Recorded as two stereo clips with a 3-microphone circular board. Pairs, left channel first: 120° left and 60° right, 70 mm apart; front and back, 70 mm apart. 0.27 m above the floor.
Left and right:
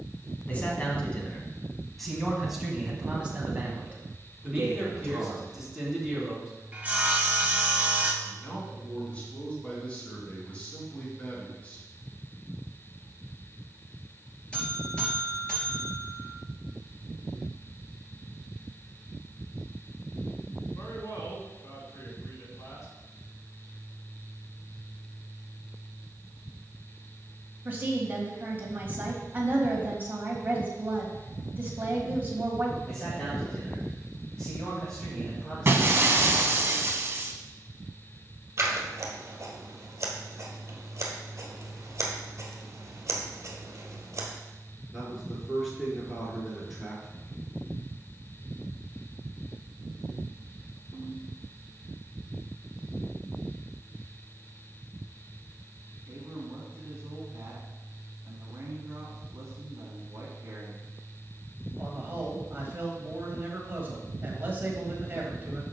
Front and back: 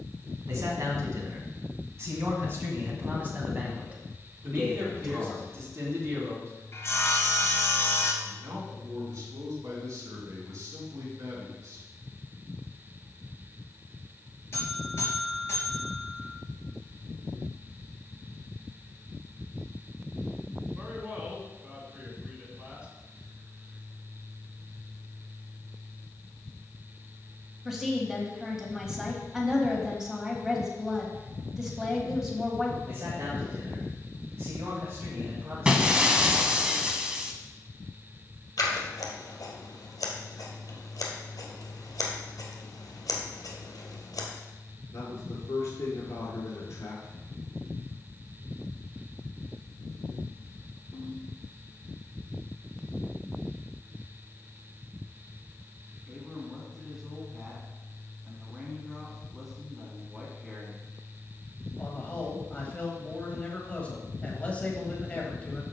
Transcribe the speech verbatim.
They sat down to dinner. Signor Pastrini had promised them a banquet. Beneath Gay, their peers, tall. to stand a dear vote. The amount of ore disclosed by this survey was simply fabulous. Very well, Godfrey agreed at last. Perceiving then the current of my sight, another of them saw I red as blood. Displayed was more white. They sat down to dinner. Signor Pastrini had promised. That was the first thing about her that attracted me. Abram lifted his old hat, and the raindrops glistened on his white hair. On the whole, I felt more than ever puzzled, and less able than ever to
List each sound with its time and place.
0.5 s a man speaking: straight behind, 2 m; by 5.4 s 100° right, 2.5 m
4.4 s a man speaking: 140° right, 3 m
6.7 s sawing: 5° right, 1.1 m
8.2 s a man speaking: 175° right, 3 m
14.5 s a buzzer: 45° left, 3 m
20.7 s a man speaking: 110° left, 2.5 m
27.6 s a woman speaking: 100° right, 1.9 m
32.9 s a man speaking: 170° right, 1.8 m
35.6 s breaking glass: 105° right, 0.8 m
38.6 s scissors: 20° right, 1.7 m
44.9 s a man speaking: 30° left, 3 m
50.9 s a ringtone: 85° left, 4 m
56.1 s a man speaking: 95° right, 2.0 m
61.8 s a man speaking: 45° right, 1.6 m